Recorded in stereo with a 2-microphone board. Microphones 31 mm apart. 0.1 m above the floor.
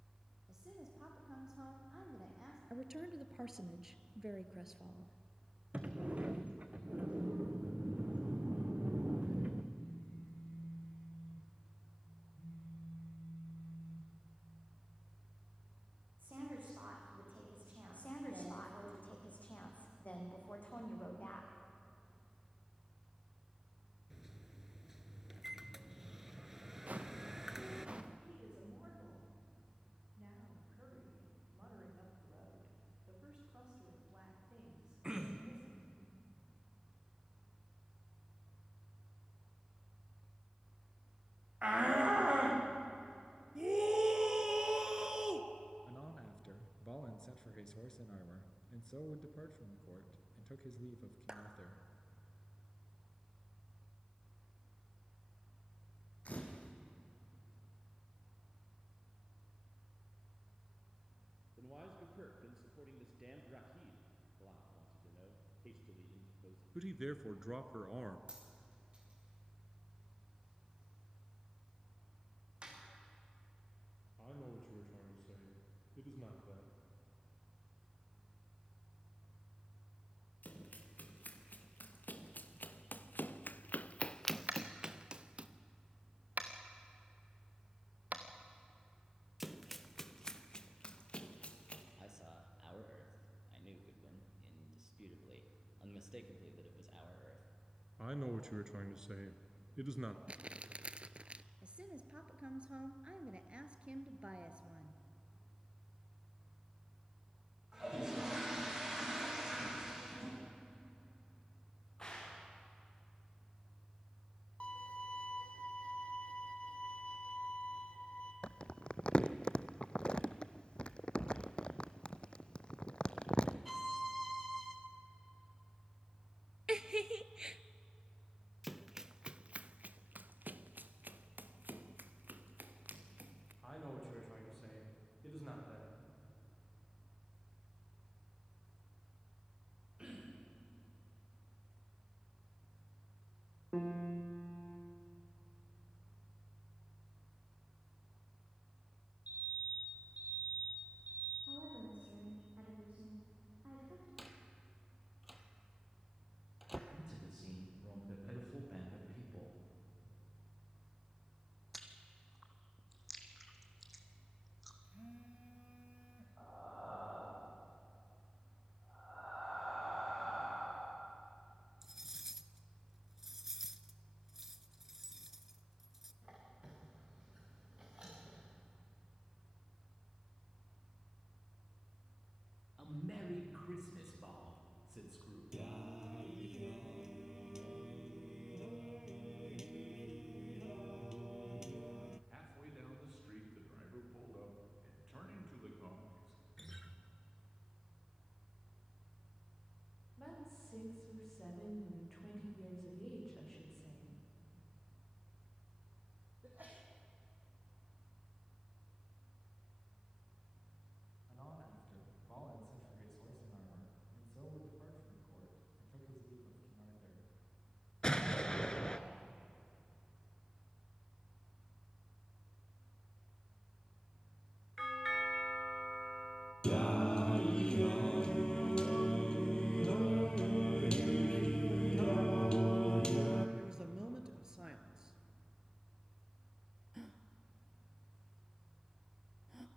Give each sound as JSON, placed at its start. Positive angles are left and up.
{"t": 0.5, "sound": "a woman speaking", "side_deg": -10, "distance_m": 4.0}
{"t": 2.7, "sound": "a woman speaking", "side_deg": -15, "distance_m": 1.5}
{"t": 5.7, "sound": "a sliding door", "side_deg": -45, "distance_m": 2.0}
{"t": 9.7, "sound": "a phone buzzing", "side_deg": 65, "distance_m": 8.0}
{"t": 16.2, "sound": "a woman speaking", "side_deg": -80, "distance_m": 7.0}
{"t": 17.9, "sound": "a woman speaking", "side_deg": 60, "distance_m": 6.0}
{"t": 24.1, "sound": "a microwave", "side_deg": -15, "distance_m": 1.0}
{"t": 26.9, "sound": "footsteps", "side_deg": -60, "distance_m": 1.9}
{"t": 28.2, "sound": "a woman speaking", "side_deg": -35, "distance_m": 9.5}
{"t": 35.0, "sound": "throat clearing", "side_deg": -30, "distance_m": 2.5}
{"t": 41.6, "sound": "a shout", "side_deg": -35, "distance_m": 6.0}
{"t": 43.5, "sound": "a scream", "side_deg": -20, "distance_m": 1.7}
{"t": 45.9, "sound": "a man speaking", "side_deg": 20, "distance_m": 1.6}
{"t": 51.3, "sound": "a clap", "side_deg": -30, "distance_m": 1.6}
{"t": 56.2, "sound": "a camera shutter", "side_deg": 55, "distance_m": 3.5}
{"t": 61.6, "sound": "a man speaking", "side_deg": -20, "distance_m": 2.0}
{"t": 66.8, "sound": "a man speaking", "side_deg": -15, "distance_m": 1.1}
{"t": 68.3, "sound": "a dropped coin", "side_deg": -40, "distance_m": 8.0}
{"t": 74.2, "sound": "a man speaking", "side_deg": 20, "distance_m": 3.0}
{"t": 80.4, "sound": "running footsteps", "side_deg": 75, "distance_m": 4.5}
{"t": 84.5, "sound": "tapping", "side_deg": -55, "distance_m": 2.5}
{"t": 89.4, "sound": "running footsteps", "side_deg": -15, "distance_m": 1.7}
{"t": 92.0, "sound": "a man speaking", "side_deg": -15, "distance_m": 3.0}
{"t": 98.0, "sound": "a man speaking", "side_deg": -20, "distance_m": 1.2}
{"t": 100.3, "sound": "crumpling", "side_deg": -40, "distance_m": 0.6}
{"t": 101.6, "sound": "a woman speaking", "side_deg": -35, "distance_m": 1.7}
{"t": 107.7, "sound": "a toilet flushing", "side_deg": -30, "distance_m": 8.0}
{"t": 112.0, "sound": "a gunshot", "side_deg": 30, "distance_m": 7.0}
{"t": 114.6, "sound": "a violin", "side_deg": 45, "distance_m": 2.5}
{"t": 118.4, "sound": "crumpling", "side_deg": 40, "distance_m": 0.7}
{"t": 123.7, "sound": "a violin", "side_deg": -5, "distance_m": 4.0}
{"t": 126.7, "sound": "a giggle", "side_deg": -30, "distance_m": 0.6}
{"t": 128.6, "sound": "running footsteps", "side_deg": -10, "distance_m": 0.8}
{"t": 133.6, "sound": "a man speaking", "side_deg": 10, "distance_m": 8.0}
{"t": 140.0, "sound": "throat clearing", "side_deg": -25, "distance_m": 7.5}
{"t": 143.7, "sound": "a piano", "side_deg": 10, "distance_m": 3.5}
{"t": 149.3, "sound": "a fire alarm", "side_deg": -55, "distance_m": 8.0}
{"t": 151.5, "sound": "a woman speaking", "side_deg": -60, "distance_m": 8.0}
{"t": 154.2, "sound": "a door slam", "side_deg": -10, "distance_m": 2.0}
{"t": 156.9, "sound": "a man speaking", "side_deg": -30, "distance_m": 6.5}
{"t": 161.7, "sound": "chewing", "side_deg": -5, "distance_m": 2.5}
{"t": 164.8, "sound": "a phone buzzing", "side_deg": -50, "distance_m": 3.0}
{"t": 166.4, "sound": "breathing", "side_deg": -15, "distance_m": 6.5}
{"t": 171.8, "sound": "cutlery clinking", "side_deg": -15, "distance_m": 0.8}
{"t": 176.2, "sound": "a squeak", "side_deg": -35, "distance_m": 7.5}
{"t": 182.8, "sound": "a man speaking", "side_deg": -20, "distance_m": 7.0}
{"t": 185.5, "sound": "singing", "side_deg": -10, "distance_m": 0.7}
{"t": 192.3, "sound": "a man speaking", "side_deg": -20, "distance_m": 7.5}
{"t": 196.6, "sound": "a guitar", "side_deg": 10, "distance_m": 1.8}
{"t": 200.2, "sound": "a woman speaking", "side_deg": 15, "distance_m": 10.0}
{"t": 206.4, "sound": "a sneeze", "side_deg": -65, "distance_m": 6.5}
{"t": 211.3, "sound": "a man speaking", "side_deg": 10, "distance_m": 8.5}
{"t": 218.0, "sound": "an explosion", "side_deg": 25, "distance_m": 1.3}
{"t": 224.8, "sound": "a doorbell", "side_deg": 0, "distance_m": 2.0}
{"t": 226.6, "sound": "singing", "side_deg": 35, "distance_m": 1.7}
{"t": 233.6, "sound": "a man speaking", "side_deg": -20, "distance_m": 2.0}
{"t": 236.9, "sound": "a gasp", "side_deg": -15, "distance_m": 1.4}